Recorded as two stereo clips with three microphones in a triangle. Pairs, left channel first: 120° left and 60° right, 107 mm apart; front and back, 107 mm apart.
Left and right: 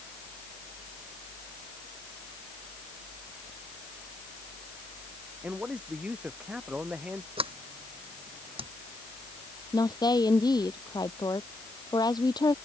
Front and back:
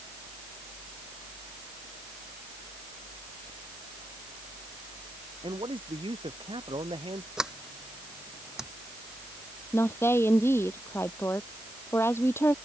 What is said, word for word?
And what is the use of capital in the hands... Not they, indeed, cried Thorpe, for as we turn...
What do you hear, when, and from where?
5.4 s a man speaking: 140° right
7.4 s a sliding door: 95° right
9.7 s a woman speaking: 70° left